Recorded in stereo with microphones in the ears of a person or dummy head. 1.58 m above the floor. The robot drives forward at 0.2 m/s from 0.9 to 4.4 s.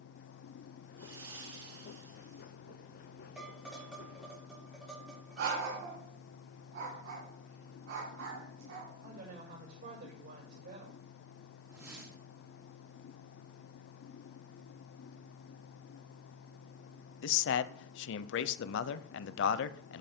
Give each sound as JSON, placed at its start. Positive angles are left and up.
{"t": 1.0, "sound": "sawing", "side_deg": -35, "distance_m": 4.0}
{"t": 3.4, "sound": "dishes clattering", "side_deg": -5, "distance_m": 3.0}
{"t": 5.4, "sound": "a dog barking", "side_deg": -70, "distance_m": 5.0}
{"t": 9.0, "sound": "a woman speaking", "side_deg": -55, "distance_m": 6.0}
{"t": 11.7, "sound": "a whoosh", "side_deg": -15, "distance_m": 1.2}
{"t": 17.2, "sound": "a man speaking", "side_deg": 70, "distance_m": 0.5}